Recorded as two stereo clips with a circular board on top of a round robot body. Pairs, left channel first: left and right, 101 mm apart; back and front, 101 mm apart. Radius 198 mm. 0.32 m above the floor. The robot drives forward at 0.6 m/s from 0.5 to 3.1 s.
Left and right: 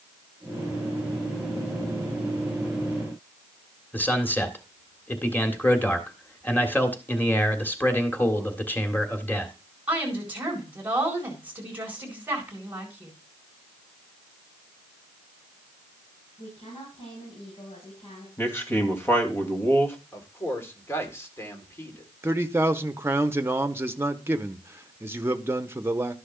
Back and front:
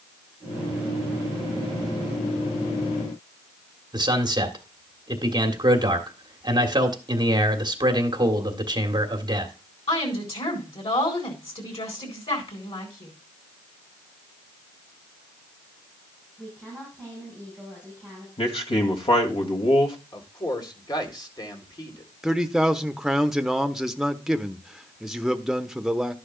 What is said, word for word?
The sun set. It began to grow dark, and I felt in the air the spreading cold of the chamber of death. I am determined, at all events, to be dressed exactly like you. We cannot tame an eagle as he can. Next came a fight with the wolf. Of course, Geist stampeded. Thirty thousand crowns in alms is not given, as you have done for the last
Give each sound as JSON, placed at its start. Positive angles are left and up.
{"t": 3.9, "sound": "a man speaking", "azimuth_deg": 25, "distance_m": 2.0}
{"t": 9.9, "sound": "a woman speaking", "azimuth_deg": -160, "distance_m": 4.0}
{"t": 16.4, "sound": "a woman speaking", "azimuth_deg": 110, "distance_m": 7.5}
{"t": 18.4, "sound": "a man speaking", "azimuth_deg": 155, "distance_m": 2.5}
{"t": 20.1, "sound": "a man speaking", "azimuth_deg": 150, "distance_m": 2.5}
{"t": 22.2, "sound": "a man speaking", "azimuth_deg": -80, "distance_m": 1.0}